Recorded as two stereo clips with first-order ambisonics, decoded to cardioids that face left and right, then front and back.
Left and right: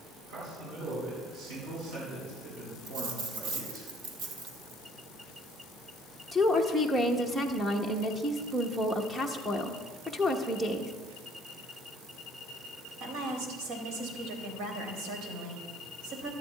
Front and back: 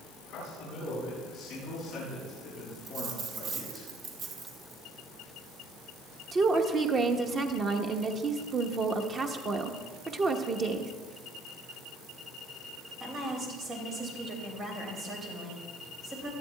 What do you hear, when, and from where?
0.3 s a man speaking: 60° right, 6 m; by 3.9 s 100° right, 7 m
2.9 s a dropped coin: 130° right, 2.5 m
6.3 s a woman speaking: 170° right, 1.0 m
13.0 s a woman speaking: 115° right, 3 m